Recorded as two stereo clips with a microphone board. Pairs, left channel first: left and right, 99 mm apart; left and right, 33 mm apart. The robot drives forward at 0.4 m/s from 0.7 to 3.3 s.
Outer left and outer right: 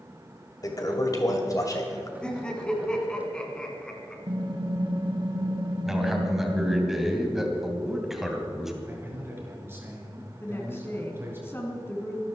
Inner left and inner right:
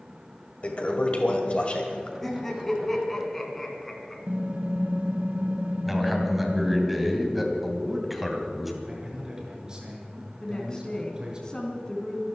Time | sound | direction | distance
0.6 | a toilet flushing | 40° left (ahead or behind) | 1.9 m
2.2 | laughter | 10° left (ahead or behind) | 3.5 m
4.3 | typing on a keyboard | 55° right (ahead or behind) | 1.9 m
5.8 | a man speaking | 5° right (ahead or behind) | 2.5 m
8.9 | a man speaking | 25° right (ahead or behind) | 5 m
10.4 | a woman speaking | 25° left (ahead or behind) | 3 m